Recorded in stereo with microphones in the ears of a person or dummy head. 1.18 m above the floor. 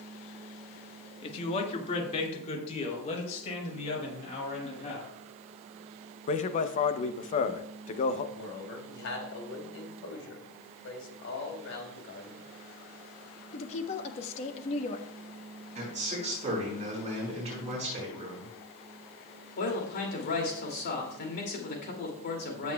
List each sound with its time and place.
1.2 s a man speaking: 35° left (ahead or behind), 1.1 m; by 5.1 s 40° left (ahead or behind), 6.5 m
6.3 s a man speaking: 40° left (ahead or behind), 0.7 m
8.3 s a man speaking: 70° left (ahead or behind), 3 m
13.5 s a woman speaking: 35° left (ahead or behind), 0.9 m
15.8 s a man speaking: 35° right (ahead or behind), 5 m
19.6 s a man speaking: 55° left (ahead or behind), 2.5 m